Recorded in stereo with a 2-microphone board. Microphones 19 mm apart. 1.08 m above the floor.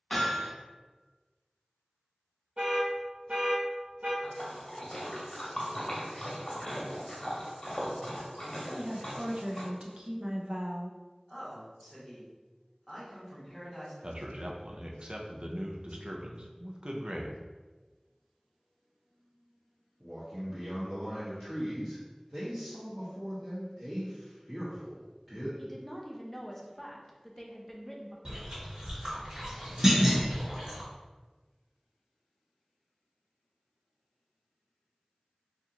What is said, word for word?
He has tortured me to keep my vow. Oh, said he, I come from paradise. Pastor Chaplin accepted the new disturbance with good grade. Walking beyond the line of trees, they saw before them a fearful pit. He did not even know as a fact that they had been written by...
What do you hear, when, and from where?
0.1 s hammering: 20° left (ahead or behind), 1.7 m
2.6 s an alarm: 75° right (ahead or behind), 0.6 m
4.2 s a splash: 35° left (ahead or behind), 1.0 m
8.6 s a woman speaking: 50° right (ahead or behind), 0.6 m
11.3 s a man speaking: 20° left (ahead or behind), 1.7 m
14.0 s a man speaking: 60° right (ahead or behind), 0.5 m
20.0 s a man speaking: 5° right (ahead or behind), 1.0 m
25.6 s a woman speaking: 10° left (ahead or behind), 0.6 m
28.2 s chewing: 50° right (ahead or behind), 1.7 m
29.8 s a clunk: 20° right (ahead or behind), 0.7 m